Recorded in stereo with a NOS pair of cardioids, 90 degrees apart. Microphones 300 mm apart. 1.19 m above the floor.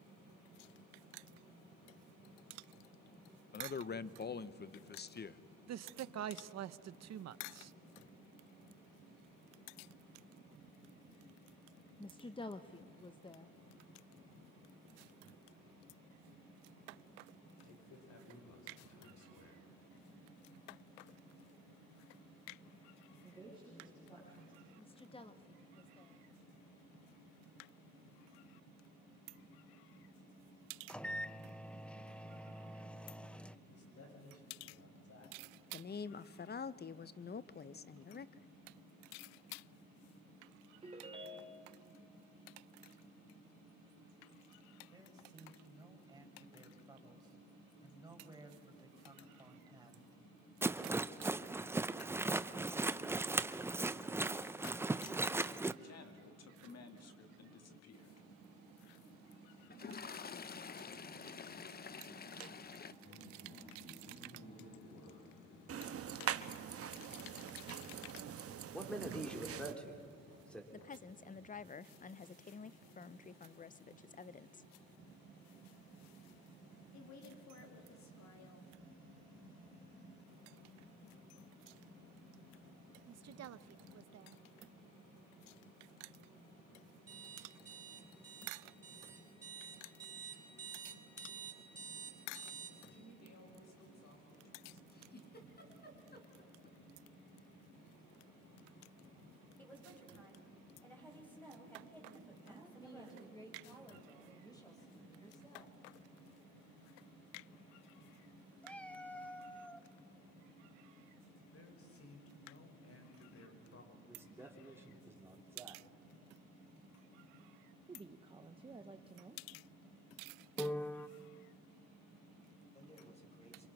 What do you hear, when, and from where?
3.5 s a man speaking: 35° left, 1.0 m
5.7 s a man speaking: 60° right, 0.9 m
12.0 s a woman speaking: 15° left, 0.8 m
17.6 s a man speaking: 70° left, 5 m
23.2 s a woman speaking: 15° left, 7 m
24.8 s a woman speaking: 20° left, 1.8 m
30.9 s a microwave: 5° left, 0.5 m
33.7 s a man speaking: 50° left, 6 m
35.7 s a woman speaking: 35° left, 0.8 m
40.8 s a ringtone: 20° right, 3 m
44.9 s a man speaking: 10° right, 6.5 m
50.6 s a rattle: 10° right, 0.6 m
55.8 s a man speaking: 55° left, 2.5 m
59.7 s a toilet flushing: 30° left, 0.6 m
63.0 s a man speaking: 60° left, 8.5 m
65.7 s ticking: 50° right, 1.2 m
68.7 s a man speaking: 5° left, 3.5 m
70.7 s a woman speaking: 25° left, 0.6 m
76.9 s a woman speaking: 65° left, 3.5 m
83.1 s a woman speaking: 55° right, 0.9 m
87.1 s an alarm clock: 10° right, 7 m
92.9 s a woman speaking: 60° left, 6 m
94.9 s a giggle: 35° left, 4 m
99.6 s a woman speaking: 5° left, 7 m
102.5 s a woman speaking: 10° left, 6.5 m
108.6 s a cat meowing: 5° left, 1.6 m
111.5 s a man speaking: 50° left, 5 m
114.1 s a man speaking: 10° right, 3.5 m
117.9 s a woman speaking: 20° right, 1.0 m
120.6 s a piano: 5° left, 0.6 m
122.7 s a man speaking: 20° left, 5 m